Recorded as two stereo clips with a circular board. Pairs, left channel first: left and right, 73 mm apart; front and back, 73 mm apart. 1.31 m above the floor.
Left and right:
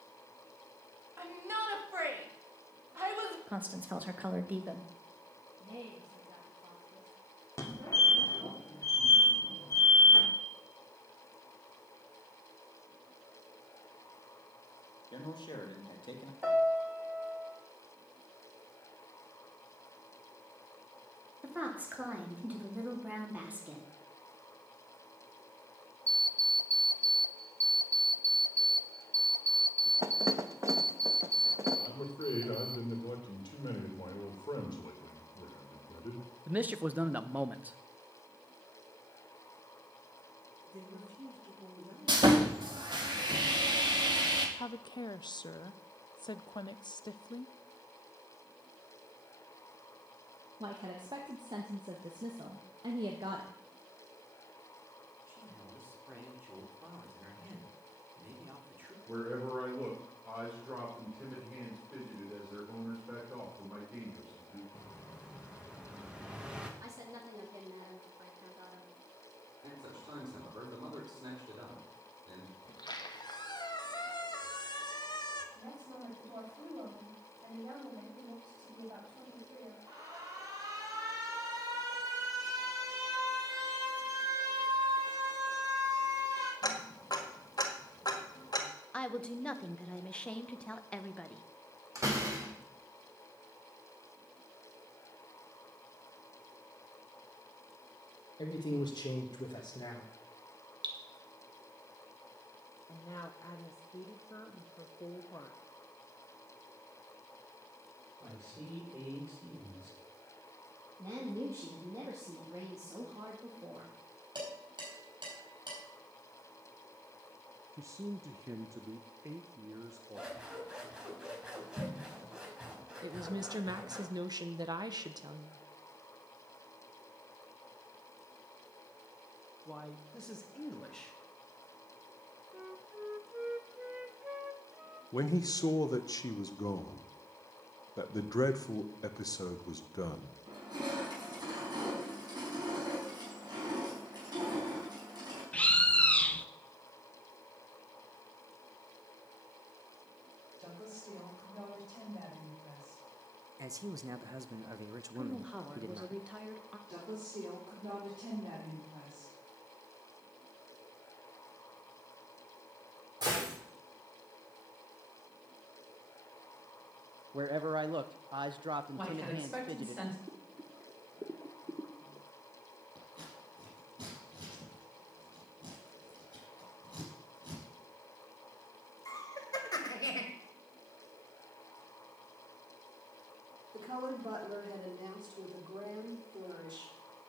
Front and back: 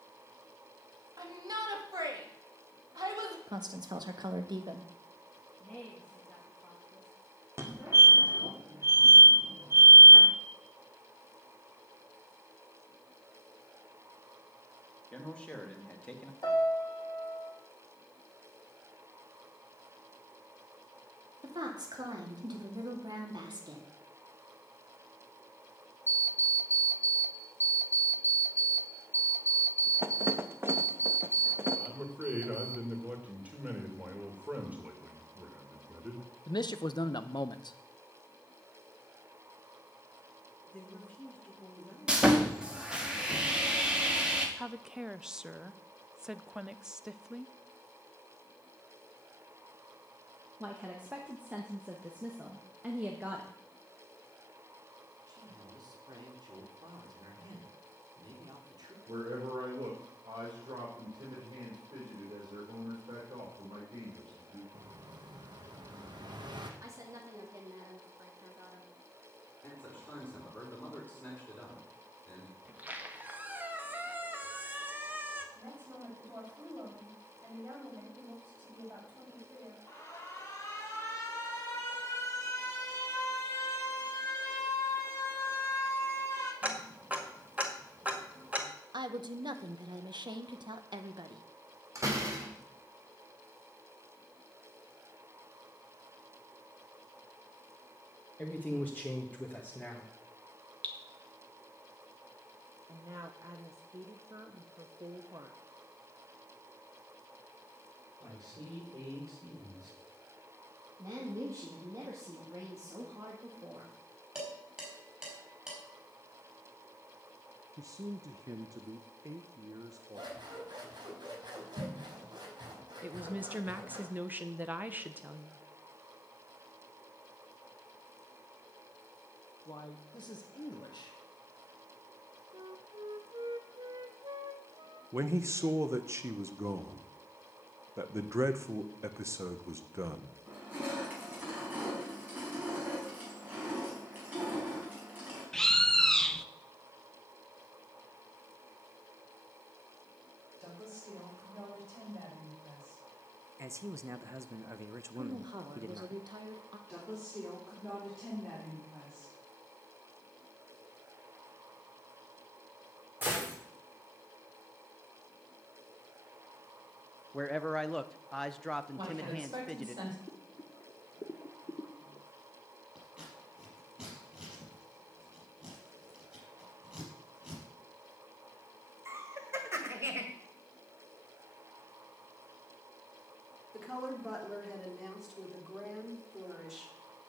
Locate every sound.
1.2 s a shout: 145° right, 2.5 m
3.5 s a woman speaking: 155° right, 1.3 m
5.6 s a woman speaking: 80° right, 2.5 m
7.6 s a fire alarm: 135° left, 2 m
15.1 s a man speaking: 75° left, 1.8 m
16.4 s a piano: 25° right, 3.5 m
21.4 s a woman speaking: 160° right, 2.5 m
26.1 s an alarm clock: 125° right, 0.8 m
31.8 s a man speaking: 105° left, 2.0 m
36.5 s a man speaking: 20° right, 0.7 m
40.7 s a woman speaking: 70° right, 3 m
42.1 s sawing: 105° right, 1.9 m
44.6 s a woman speaking: 100° left, 0.5 m
50.6 s a woman speaking: 110° right, 1.2 m
55.3 s a man speaking: 150° right, 3 m
59.1 s a man speaking: 160° right, 5 m
64.7 s an explosion: 165° right, 1.6 m
66.8 s a woman speaking: 135° right, 3 m
69.6 s a man speaking: 70° right, 3.5 m
72.7 s a squeak: 115° left, 1.2 m
75.5 s a woman speaking: 120° right, 6.5 m
79.9 s an alarm: 50° right, 3 m
86.6 s ticking: 110° left, 1.8 m
88.9 s a woman speaking: 170° left, 1.0 m
92.0 s a door slam: 135° right, 3 m
98.4 s a man speaking: 65° left, 1.5 m
100.8 s dripping: 70° right, 1.7 m
102.9 s a woman speaking: 140° left, 0.9 m
108.2 s a man speaking: 145° right, 6 m
111.0 s a woman speaking: 130° right, 2.5 m
114.3 s dishes clattering: 100° right, 5 m
117.7 s a man speaking: 135° right, 0.7 m
120.2 s scissors: 165° right, 5 m
123.0 s a woman speaking: 115° right, 0.9 m
129.7 s a man speaking: 10° left, 1.6 m
132.5 s a flute: 165° right, 0.9 m
135.1 s a man speaking: 130° left, 0.9 m
140.5 s crushing: 115° right, 4.5 m
145.5 s a bird: 65° left, 0.5 m
150.6 s a woman speaking: 125° right, 6.5 m
153.6 s a man speaking: 130° right, 0.7 m
155.2 s a woman speaking: 165° right, 1.5 m
156.9 s a woman speaking: 100° right, 3 m
163.2 s a gunshot: 115° right, 4.5 m
167.3 s a man speaking: 85° right, 0.7 m
169.0 s a woman speaking: 160° right, 4 m
170.3 s boiling: 35° right, 0.8 m
172.9 s scissors: 100° right, 5.5 m
179.1 s laughter: 125° left, 2 m
183.7 s a woman speaking: 95° right, 3.5 m